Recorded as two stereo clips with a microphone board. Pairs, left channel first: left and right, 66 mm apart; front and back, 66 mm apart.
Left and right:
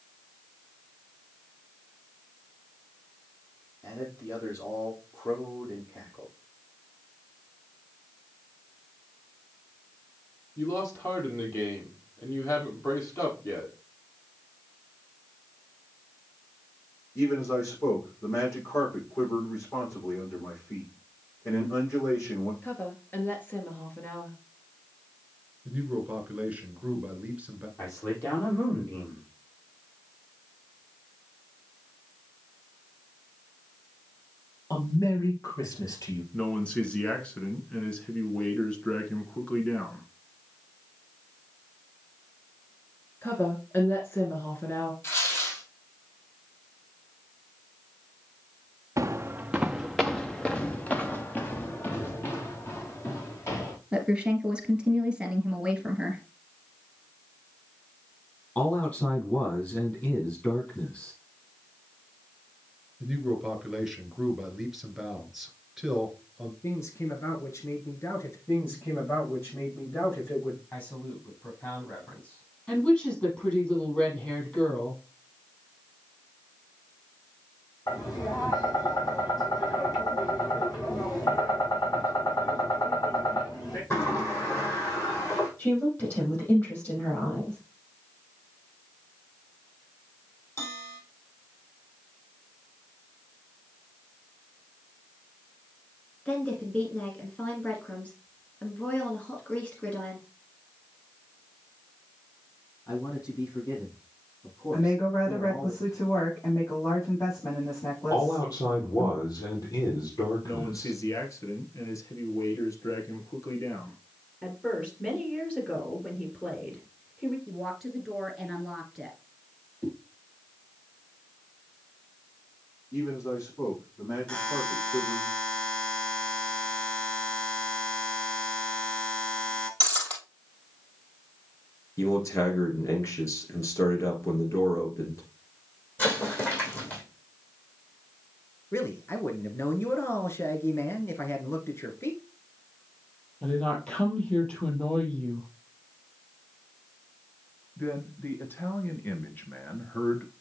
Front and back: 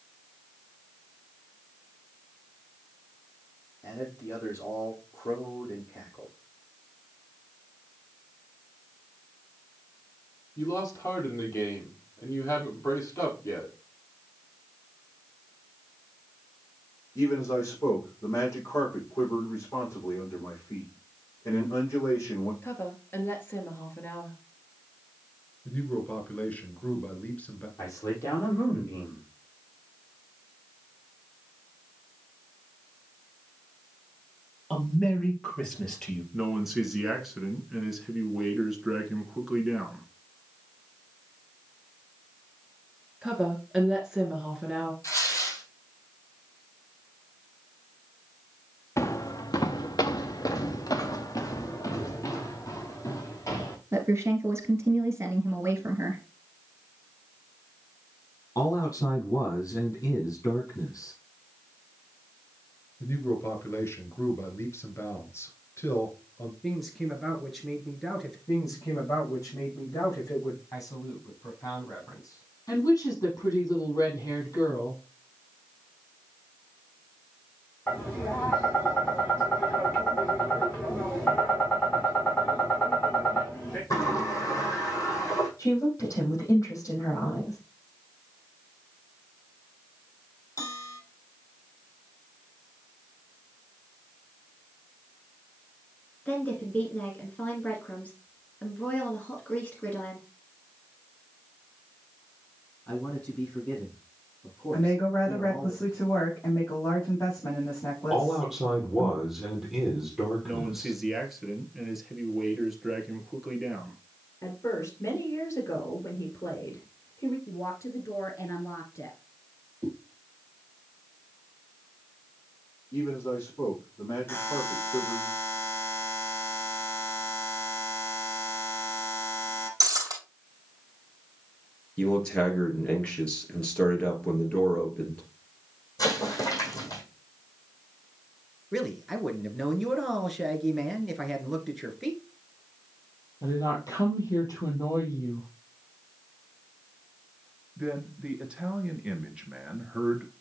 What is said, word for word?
And the others all crowed and cackled. You lost heart in the game, and you haven't braced up yet. Even as I spoke, the magic carpet quivered responsively under my feet, and an undulation went... Cover, and let's simmer half an hour. The Negro population grew by leaps and bounds. I slid down a moonbeam. A Merry Christmas to you. No one sees the accident, and his heavy waders drag him quickly down. Cover, and let's simmer half an hour. But Grushenka was continually sending him away from her. All outside was and is darkness. The Negro population grew by leaps and bounds, till... Um, things came about which made me doubt it. Things came about which made me doubt if it would... I salute with profound reverence. And which is the pretty little red-haired girl? She looked at him with interest in her eyes. Then dip in beaten egg and fine breadcrumbs, and broil on a hot greased gridiron. I wanted to be forgiven, of course. I may go rather recklessly to work and make a large investment in this necklace. All outside was and is darkness. No one sees the accident, and his heavy waders drag him quickly down. At first, many years ago, when he played, he, re- he walked to the door and unlocked it. Even as I spoke, the magic carpet quivered. He looked haggard and anxious and started up when the door opened. Really, I wouldn't have known you at all, Shaggy Man, if I hadn't looked at your feet. I did not come here to annoy you. Then the Italian image man heard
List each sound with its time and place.
3.8 s a man speaking: 45° left, 3.5 m
10.6 s a man speaking: 45° left, 3.5 m
17.1 s a man speaking: 45° left, 5 m
22.6 s a woman speaking: 40° left, 1.7 m
25.6 s a man speaking: 45° right, 1.5 m
27.8 s a man speaking: 45° left, 4 m
34.7 s a man speaking: 75° left, 2.5 m
36.3 s a man speaking: 105° left, 1.2 m
43.2 s a woman speaking: 105° left, 1.9 m
45.0 s tearing paper: 40° left, 2.5 m
49.0 s footsteps: 45° right, 0.6 m; by 53.8 s 40° left, 2.5 m
53.9 s a woman speaking: 160° right, 1.7 m
58.5 s a man speaking: 30° left, 4.5 m
63.0 s a man speaking: 5° right, 1.7 m
66.6 s a man speaking: 90° left, 1.4 m
68.5 s a man speaking: 35° left, 5 m
70.7 s a man speaking: 35° left, 6 m
72.7 s a woman speaking: 25° left, 4 m
77.9 s tapping: 70° left, 3.5 m
83.9 s a sliding door: 35° left, 4 m
85.6 s a woman speaking: 35° left, 4.5 m
90.6 s a bell: 40° left, 3.5 m
96.2 s a woman speaking: 45° left, 1.7 m
102.9 s a man speaking: 65° left, 5 m
104.7 s a woman speaking: 50° left, 4.5 m
108.1 s a man speaking: 85° left, 3 m
110.4 s a man speaking: 90° left, 2 m
114.4 s a woman speaking: 25° left, 2.5 m
117.5 s a woman speaking: straight ahead, 2.5 m
119.8 s a whoosh: 160° left, 2.5 m
122.9 s a man speaking: 55° left, 5.5 m
124.3 s a buzzer: 25° left, 1.2 m
129.8 s breaking glass: 155° left, 2 m
132.0 s a man speaking: 70° left, 2.5 m
136.0 s an explosion: 25° left, 2.5 m
138.7 s a man speaking: 90° left, 1.3 m
143.4 s a woman speaking: 20° left, 4 m
147.8 s a man speaking: 120° left, 1.3 m